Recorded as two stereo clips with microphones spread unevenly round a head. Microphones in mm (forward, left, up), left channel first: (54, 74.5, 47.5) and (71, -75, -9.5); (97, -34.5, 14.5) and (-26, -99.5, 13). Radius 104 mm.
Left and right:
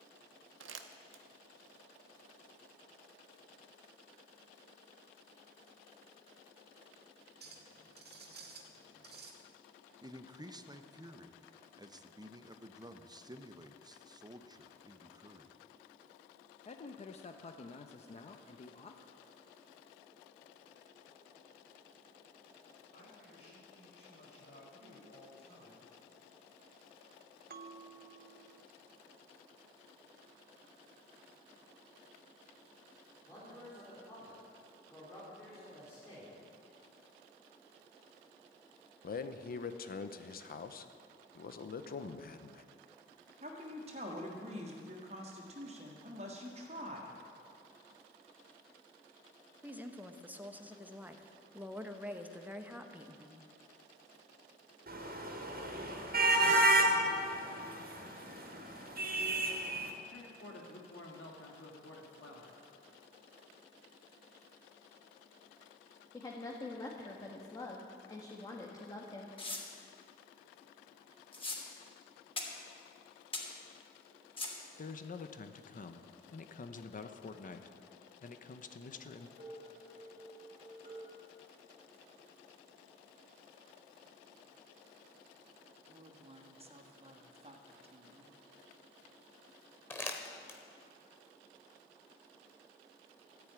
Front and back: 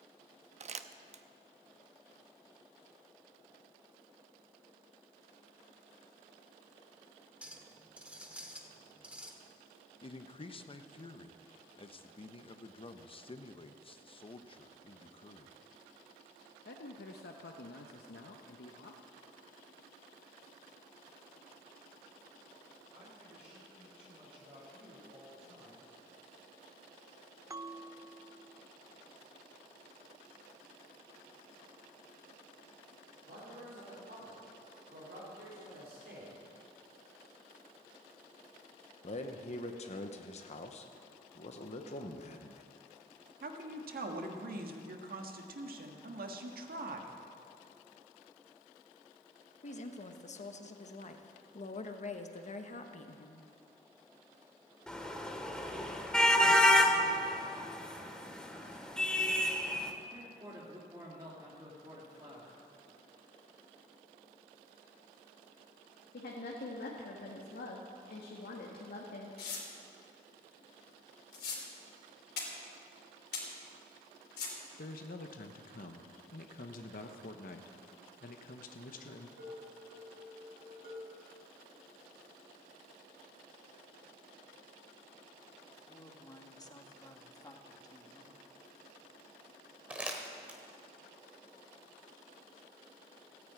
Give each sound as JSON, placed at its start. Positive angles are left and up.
{"t": 0.6, "sound": "crumpling", "azimuth_deg": -115, "distance_m": 0.7}
{"t": 7.4, "sound": "a clink", "azimuth_deg": -70, "distance_m": 2.0}
{"t": 10.0, "sound": "a man speaking", "azimuth_deg": -25, "distance_m": 1.0}
{"t": 16.6, "sound": "a man speaking", "azimuth_deg": 45, "distance_m": 0.8}
{"t": 22.9, "sound": "a man speaking", "azimuth_deg": 140, "distance_m": 5.5}
{"t": 27.5, "sound": "a bell", "azimuth_deg": -85, "distance_m": 0.7}
{"t": 33.3, "sound": "a man speaking", "azimuth_deg": 175, "distance_m": 4.0}
{"t": 39.0, "sound": "a man speaking", "azimuth_deg": 65, "distance_m": 1.0}
{"t": 43.4, "sound": "a woman speaking", "azimuth_deg": -140, "distance_m": 1.6}
{"t": 49.6, "sound": "a woman speaking", "azimuth_deg": -10, "distance_m": 1.1}
{"t": 54.9, "sound": "a car horn", "azimuth_deg": -55, "distance_m": 2.0}
{"t": 60.1, "sound": "a man speaking", "azimuth_deg": 135, "distance_m": 2.5}
{"t": 66.1, "sound": "a woman speaking", "azimuth_deg": 25, "distance_m": 1.7}
{"t": 69.4, "sound": "tearing paper", "azimuth_deg": 40, "distance_m": 3.0}
{"t": 74.8, "sound": "a man speaking", "azimuth_deg": 55, "distance_m": 1.0}
{"t": 79.4, "sound": "dishes clattering", "azimuth_deg": -150, "distance_m": 4.0}
{"t": 85.9, "sound": "a woman speaking", "azimuth_deg": -35, "distance_m": 1.7}
{"t": 89.9, "sound": "crumpling", "azimuth_deg": 130, "distance_m": 0.9}